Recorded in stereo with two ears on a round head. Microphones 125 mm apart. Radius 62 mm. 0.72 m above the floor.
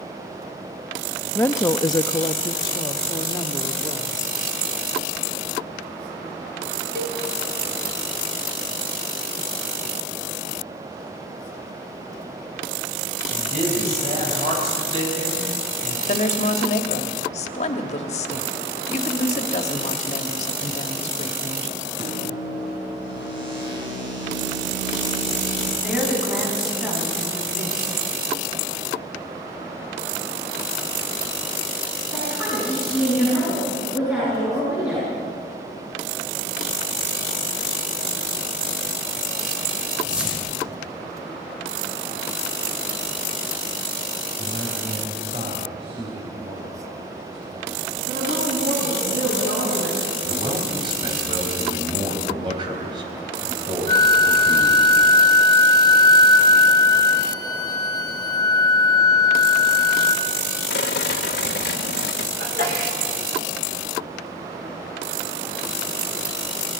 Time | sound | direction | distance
1.4 | a woman speaking | 15° left (ahead or behind) | 0.5 m
7.0 | a cowbell | 80° right | 5.5 m
13.3 | a man speaking | 50° right (ahead or behind) | 5 m
16.1 | a woman speaking | 50° left (ahead or behind) | 1.4 m
22.0 | a microwave | 35° right (ahead or behind) | 8 m
25.8 | a woman speaking | 5° right (ahead or behind) | 6.5 m
32.1 | a woman speaking | 10° right (ahead or behind) | 7.5 m
40.0 | a whoosh | 5° right (ahead or behind) | 6 m
44.4 | a man speaking | 45° right (ahead or behind) | 3.5 m
48.1 | a woman speaking | 85° right | 4.5 m
50.2 | a man speaking | 35° right (ahead or behind) | 4 m
53.9 | a flute | 30° left (ahead or behind) | 1.4 m
60.7 | a rattle | 80° left | 1.0 m
62.4 | a sneeze | 70° right (ahead or behind) | 2.5 m